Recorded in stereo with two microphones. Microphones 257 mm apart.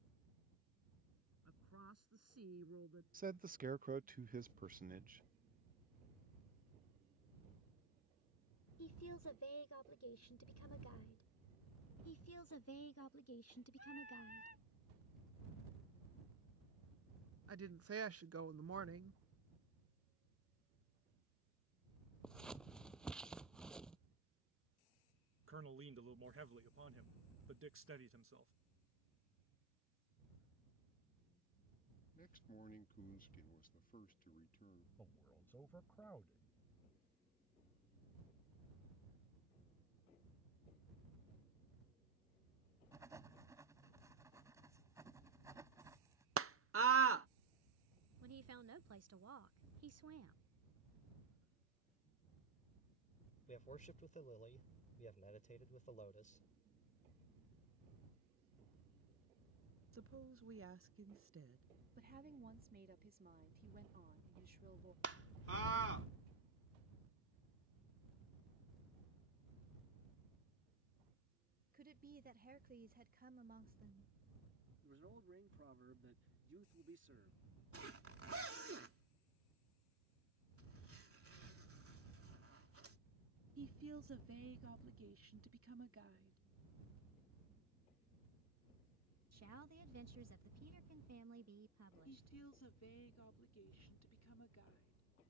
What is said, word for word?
"Across the sea rolled a..." said the Scarecrow to his personage. He feels a vague obligation to become a guide. He feels a vague obligation to become a guide. I didn't say I should go in the morning. Colonel leaned a little more heavily upon him, but Dick steadied himself. Next morning, Coonskin was the first to return. The world's overcrowded. Ah! When he found no place to walk, he swam. We have worshipped with the lily. We have meditated with the lotus. Suppose we ask instead. But having once made up his mind, he went on in his shrill voice. Ah! Could it be that Heracles had come amongst them? There was an old ring proverb that youth will be served. He feels a vague obligation to become a guide. Shall the adventures of the Peterkin family be published? He feels a vague obligation to become a guide.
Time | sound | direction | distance
1.4 | a woman speaking | 70° right (ahead or behind) | ?
3.1 | a man speaking | 35° right (ahead or behind) | ?
8.8 | a woman speaking | 85° left | ?
12.1 | a woman speaking | 65° left (ahead or behind) | ?
13.8 | singing | 75° left (ahead or behind) | ?
17.5 | a woman speaking | 65° right (ahead or behind) | ?
22.2 | scissors | 5° left (ahead or behind) | ?
25.5 | a man speaking | 55° right (ahead or behind) | ?
32.1 | a man speaking | 35° left (ahead or behind) | ?
35.0 | a man speaking | 10° left (ahead or behind) | ?
42.9 | writing | 10° right (ahead or behind) | ?
46.4 | a scream | 60° right (ahead or behind) | ?
48.2 | a woman speaking | 75° right (ahead or behind) | ?
53.5 | a man speaking | 30° left (ahead or behind) | ?
59.9 | a woman speaking | 55° right (ahead or behind) | ?
62.0 | a woman speaking | 35° right (ahead or behind) | ?
65.0 | a scream | 65° right (ahead or behind) | ?
71.7 | a woman speaking | 35° right (ahead or behind) | ?
74.8 | a man speaking | 50° right (ahead or behind) | ?
77.7 | a zipper | 60° right (ahead or behind) | ?
83.6 | a woman speaking | 60° right (ahead or behind) | ?
89.3 | a woman speaking | 85° right | ?
92.0 | a woman speaking | 85° left | ?